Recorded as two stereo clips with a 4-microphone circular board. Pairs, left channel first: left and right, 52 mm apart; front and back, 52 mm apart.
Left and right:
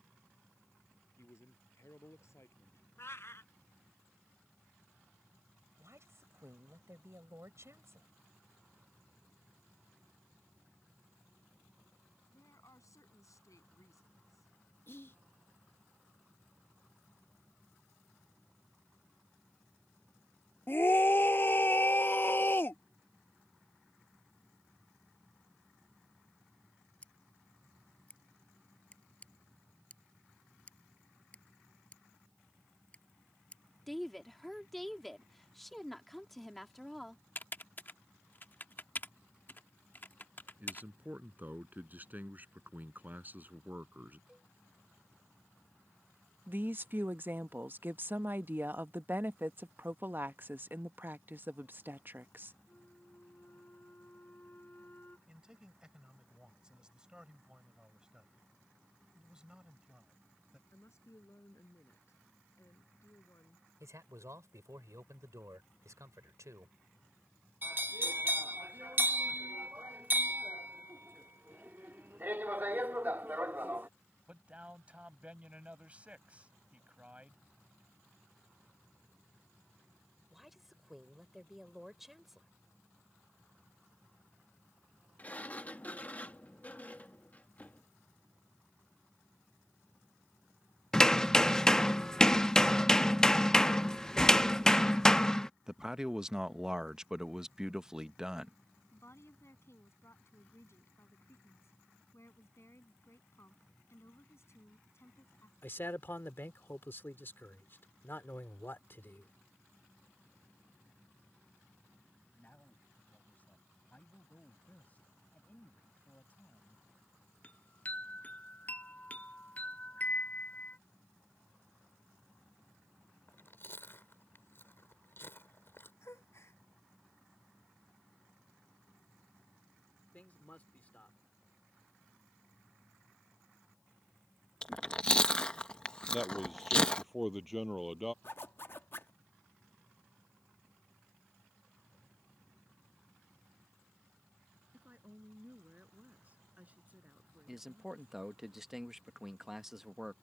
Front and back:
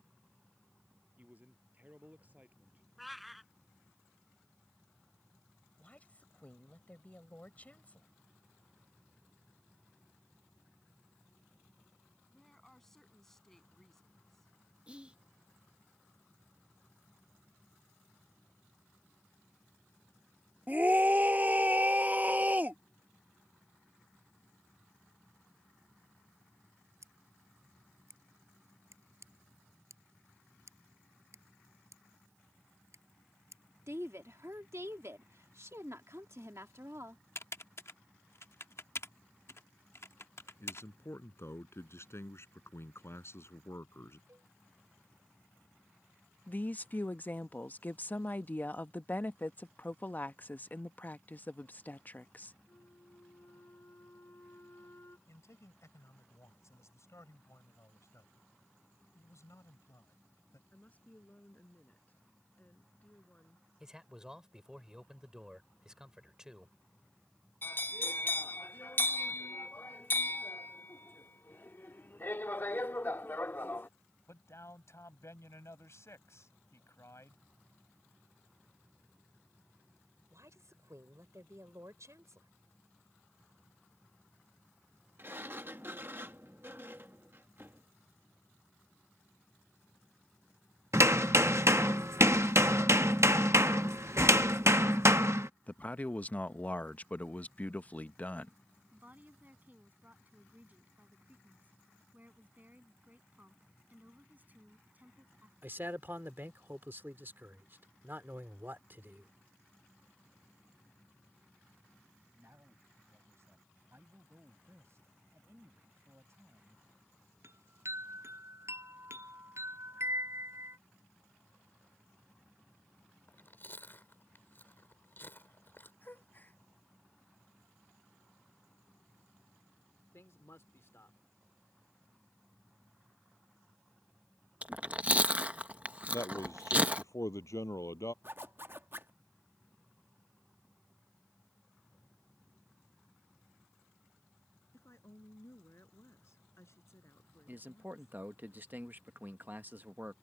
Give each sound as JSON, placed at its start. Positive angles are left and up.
{"t": 1.2, "sound": "a man speaking", "azimuth_deg": 120}
{"t": 3.0, "sound": "a cat meowing", "azimuth_deg": 90}
{"t": 5.8, "sound": "a woman speaking", "azimuth_deg": -60}
{"t": 12.3, "sound": "a woman speaking", "azimuth_deg": 80}
{"t": 14.9, "sound": "whispering", "azimuth_deg": 115}
{"t": 20.7, "sound": "a scream", "azimuth_deg": 130}
{"t": 27.0, "sound": "scissors", "azimuth_deg": 155}
{"t": 33.9, "sound": "a woman speaking", "azimuth_deg": 175}
{"t": 37.4, "sound": "typing on a keyboard", "azimuth_deg": 35}
{"t": 40.6, "sound": "a man speaking", "azimuth_deg": -35}
{"t": 44.3, "sound": "a cowbell", "azimuth_deg": -170}
{"t": 46.5, "sound": "a woman speaking", "azimuth_deg": -45}
{"t": 52.7, "sound": "a flute", "azimuth_deg": 35}
{"t": 55.3, "sound": "a man speaking", "azimuth_deg": -15}
{"t": 60.7, "sound": "a woman speaking", "azimuth_deg": 60}
{"t": 63.8, "sound": "a man speaking", "azimuth_deg": -105}
{"t": 67.6, "sound": "a bell", "azimuth_deg": -40}
{"t": 74.3, "sound": "a man speaking", "azimuth_deg": -25}
{"t": 80.3, "sound": "a woman speaking", "azimuth_deg": -175}
{"t": 85.2, "sound": "a sliding door", "azimuth_deg": 145}
{"t": 90.9, "sound": "hammering", "azimuth_deg": 165}
{"t": 95.7, "sound": "a man speaking", "azimuth_deg": -25}
{"t": 98.9, "sound": "a woman speaking", "azimuth_deg": 125}
{"t": 105.6, "sound": "a man speaking", "azimuth_deg": 135}
{"t": 112.3, "sound": "a man speaking", "azimuth_deg": 150}
{"t": 117.4, "sound": "a chime", "azimuth_deg": 150}
{"t": 123.3, "sound": "chewing", "azimuth_deg": 45}
{"t": 126.0, "sound": "a gasp", "azimuth_deg": 55}
{"t": 130.1, "sound": "a man speaking", "azimuth_deg": 30}
{"t": 134.6, "sound": "chewing", "azimuth_deg": 145}
{"t": 136.1, "sound": "a man speaking", "azimuth_deg": -5}
{"t": 138.2, "sound": "a zipper", "azimuth_deg": 135}
{"t": 144.7, "sound": "a woman speaking", "azimuth_deg": -30}
{"t": 147.5, "sound": "a man speaking", "azimuth_deg": -170}